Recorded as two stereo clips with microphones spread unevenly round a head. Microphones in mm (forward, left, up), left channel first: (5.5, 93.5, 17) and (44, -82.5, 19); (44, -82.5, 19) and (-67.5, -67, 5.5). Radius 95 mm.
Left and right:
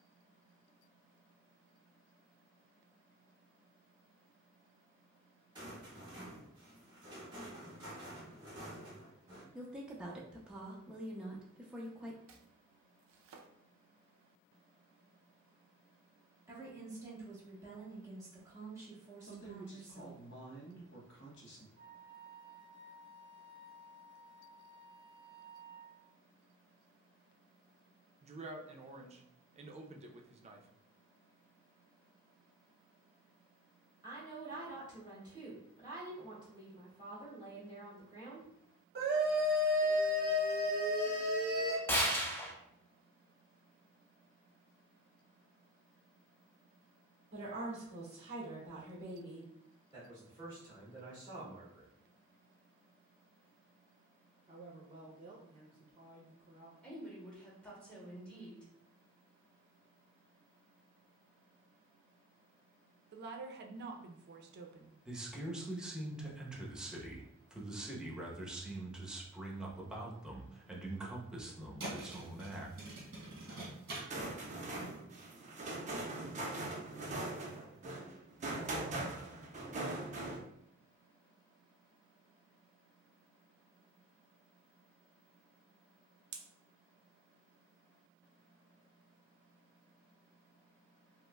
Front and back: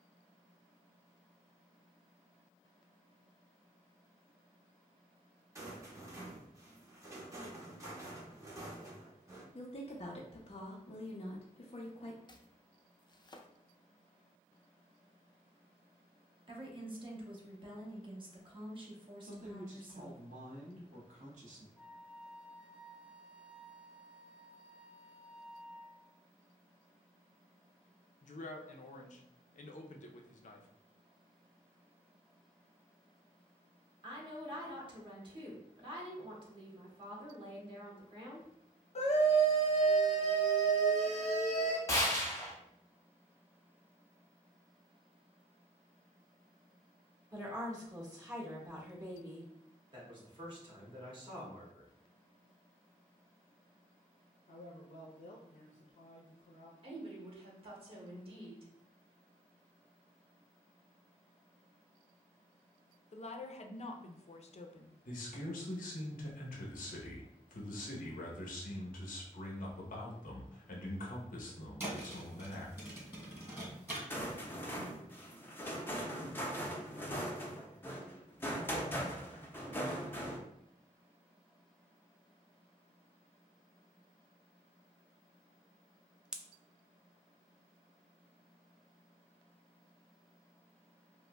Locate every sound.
5.5 s a rattle: 140° right, 1.0 m
9.6 s a woman speaking: 5° left, 0.5 m
12.3 s chopping: 65° right, 0.5 m
16.5 s a woman speaking: 150° right, 1.1 m
19.2 s a man speaking: 140° left, 0.9 m
21.8 s a flute: 105° right, 0.6 m
28.2 s a man speaking: 20° right, 0.5 m
34.0 s a woman speaking: 145° right, 1.7 m
39.0 s a scream: 35° right, 0.8 m
41.9 s a gunshot: 40° left, 0.7 m
47.3 s a woman speaking: 135° right, 1.5 m
49.9 s a man speaking: 145° right, 1.6 m
54.5 s a man speaking: 15° right, 0.7 m
56.8 s a woman speaking: 175° right, 1.3 m
63.1 s a woman speaking: 45° right, 0.6 m
65.0 s a man speaking: 10° left, 0.8 m
71.8 s a thud: 115° right, 1.9 m
74.1 s a rattle: 80° right, 0.8 m
86.3 s a pop: 110° right, 0.6 m